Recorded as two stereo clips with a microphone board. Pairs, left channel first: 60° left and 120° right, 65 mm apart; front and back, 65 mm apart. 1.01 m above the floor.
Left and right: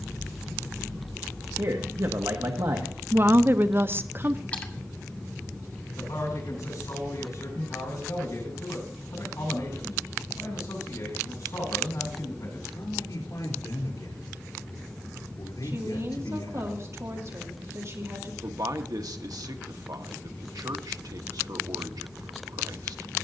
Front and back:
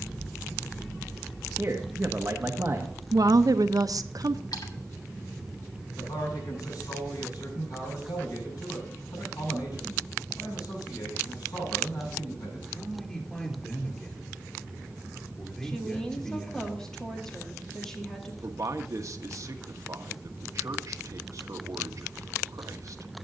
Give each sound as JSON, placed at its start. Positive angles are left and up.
{"t": 1.6, "sound": "a man speaking", "azimuth_deg": -125, "distance_m": 1.1}
{"t": 3.1, "sound": "a woman speaking", "azimuth_deg": -170, "distance_m": 0.6}
{"t": 4.5, "sound": "a splash", "azimuth_deg": -10, "distance_m": 1.7}
{"t": 6.0, "sound": "a man speaking", "azimuth_deg": 30, "distance_m": 6.5}
{"t": 12.7, "sound": "a man speaking", "azimuth_deg": 80, "distance_m": 3.5}
{"t": 15.6, "sound": "a woman speaking", "azimuth_deg": -80, "distance_m": 2.0}
{"t": 18.4, "sound": "a man speaking", "azimuth_deg": -140, "distance_m": 1.0}